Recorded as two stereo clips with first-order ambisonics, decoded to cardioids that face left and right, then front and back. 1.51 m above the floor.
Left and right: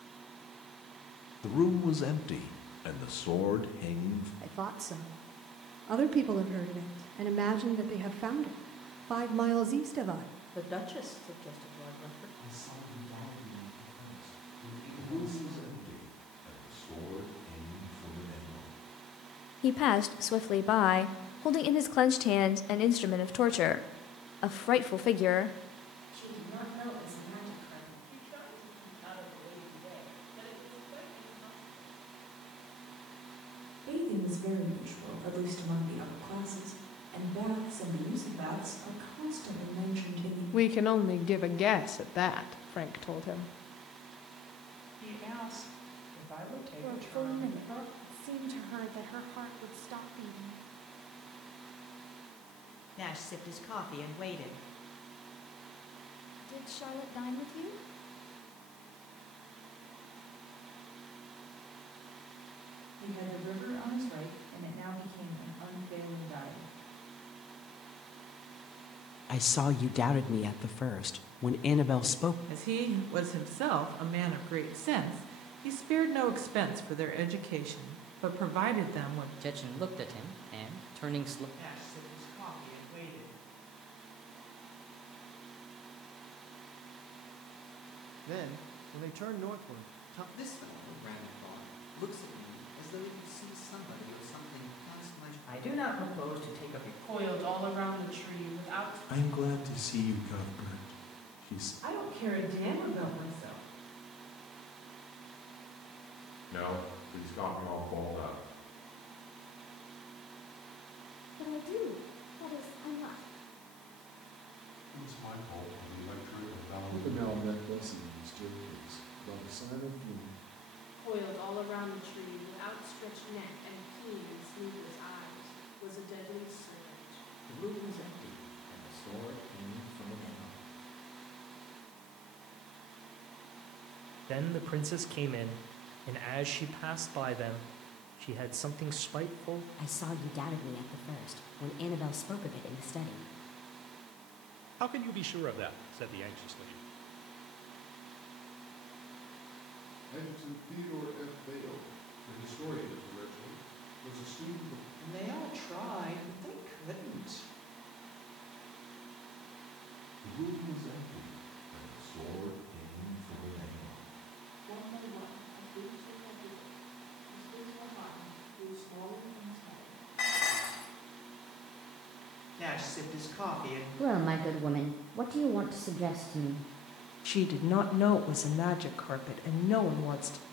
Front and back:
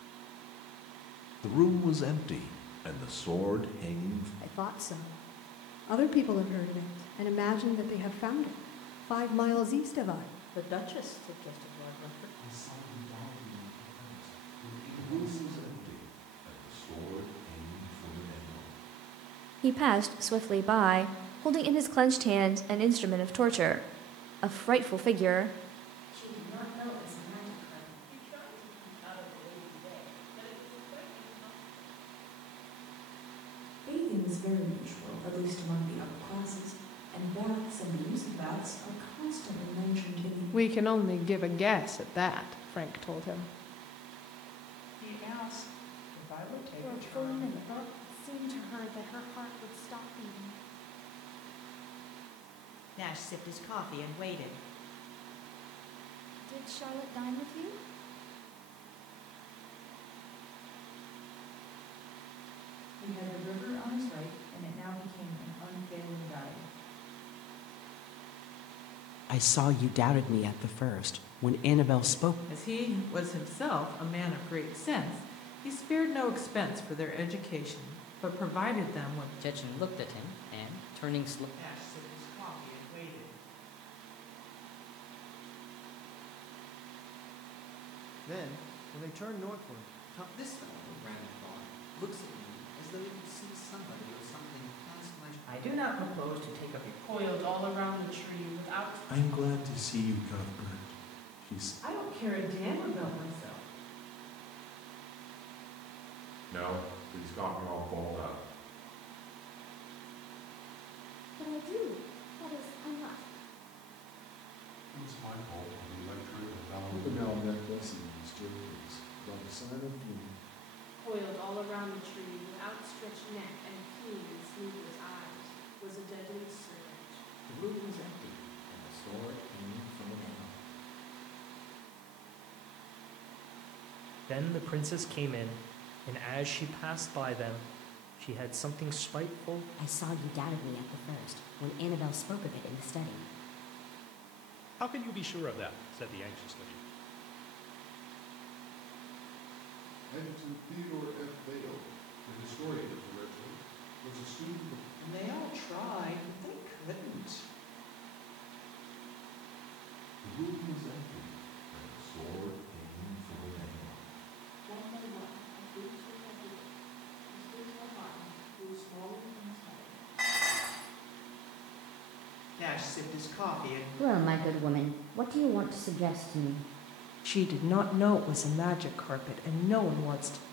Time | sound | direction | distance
1.4 | a man speaking | 30° left | 1.0 m
4.4 | a woman speaking | 30° right | 1.0 m
10.6 | a woman speaking | 5° left | 1.4 m
12.4 | a woman speaking | 155° right | 4.5 m
15.0 | a man speaking | 165° left | 3 m
19.6 | a woman speaking | 130° left | 0.6 m
26.1 | a woman speaking | 130° right | 6 m
28.1 | a woman speaking | 145° right | 7 m
33.9 | a woman speaking | 125° right | 4.5 m
40.5 | a woman speaking | 65° left | 0.5 m
45.0 | a woman speaking | 15° right | 2.5 m
46.8 | a woman speaking | 75° right | 1.4 m
53.0 | a man speaking | 30° left | 1.1 m
56.4 | a woman speaking | 140° left | 0.9 m
63.0 | a woman speaking | 95° right | 3.5 m
69.3 | a woman speaking | 30° left | 0.5 m
72.5 | a woman speaking | 75° right | 1.2 m
79.4 | a man speaking | 30° right | 0.8 m
81.6 | a man speaking | 150° right | 5 m
88.3 | a man speaking | 95° right | 0.6 m
90.3 | a man speaking | 75° left | 2 m
95.5 | a man speaking | 150° left | 2.5 m
97.0 | a woman speaking | 150° right | 7 m
99.1 | a man speaking | 55° left | 1.5 m
101.8 | a woman speaking | 100° right | 5.5 m
106.5 | a man speaking | 115° left | 1.9 m
111.4 | a woman speaking | 70° left | 1.1 m
114.9 | a man speaking | 105° left | 4 m
116.9 | a man speaking | 60° right | 2 m
121.0 | a woman speaking | 90° left | 3.5 m
127.5 | a man speaking | 30° left | 2.5 m
134.3 | a man speaking | 130° right | 0.7 m
139.8 | a woman speaking | 30° left | 1.0 m
144.8 | a man speaking | 80° right | 0.7 m
150.1 | a man speaking | 175° left | 2.5 m
155.0 | a woman speaking | 10° right | 2.5 m
160.2 | a man speaking | 140° right | 3 m
164.7 | a woman speaking | 110° right | 4.5 m
170.2 | dishes clattering | 110° left | 3.5 m
172.6 | a man speaking | 5° left | 2.5 m
174.0 | a woman speaking | 160° right | 0.9 m
177.2 | a woman speaking | 50° left | 1.0 m